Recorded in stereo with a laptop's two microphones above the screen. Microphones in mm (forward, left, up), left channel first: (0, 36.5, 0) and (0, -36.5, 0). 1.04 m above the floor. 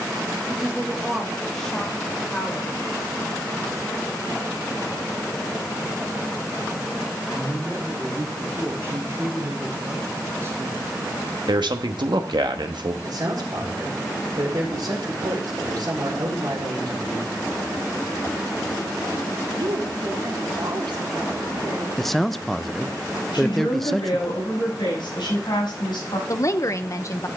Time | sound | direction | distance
0.5 | a woman speaking | 15° right (ahead or behind) | 1.4 m
7.3 | a man speaking | 35° right (ahead or behind) | 3 m
11.5 | a man speaking | 80° right | 1.1 m
13.0 | a man speaking | 65° right (ahead or behind) | 4 m
19.5 | a woman speaking | 80° right | 3.5 m
22.0 | a man speaking | centre (ahead or behind) | 0.5 m
23.3 | a woman speaking | 80° left | 6.5 m
26.3 | a woman speaking | 45° left (ahead or behind) | 0.6 m